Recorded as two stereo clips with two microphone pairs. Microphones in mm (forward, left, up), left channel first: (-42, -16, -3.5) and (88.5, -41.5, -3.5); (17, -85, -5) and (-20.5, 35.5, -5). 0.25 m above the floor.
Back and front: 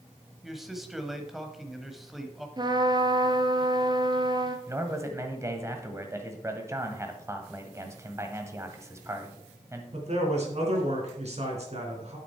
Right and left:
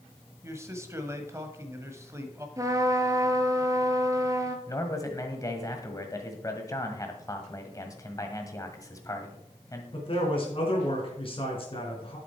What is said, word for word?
Your sister lay talking in her sleep. Oh. Nor was it many days afterward that his brother John had a plot laid against him by Antiochus's party. And but there was other work besides that of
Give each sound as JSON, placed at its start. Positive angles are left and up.
{"t": 0.4, "sound": "a man speaking", "azimuth_deg": 70, "distance_m": 1.2}
{"t": 2.6, "sound": "a trumpet", "azimuth_deg": 40, "distance_m": 0.8}
{"t": 4.7, "sound": "a man speaking", "azimuth_deg": -50, "distance_m": 1.5}
{"t": 9.9, "sound": "a man speaking", "azimuth_deg": -35, "distance_m": 3.5}